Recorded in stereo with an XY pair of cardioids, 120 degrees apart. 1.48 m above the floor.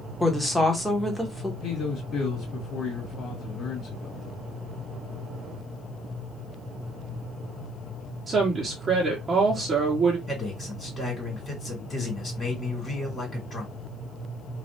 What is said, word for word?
Or the sauce over the food. Pay those bills before your father learns about them. Some discredit also would... Headaches and staggering fits of dizziness made me reel like a drunk.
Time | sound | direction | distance
0.2 | a woman speaking | 5° left | 1.2 m
1.6 | a man speaking | 45° left | 2 m
8.3 | a woman speaking | 30° right | 1.0 m
10.3 | a man speaking | 25° left | 2 m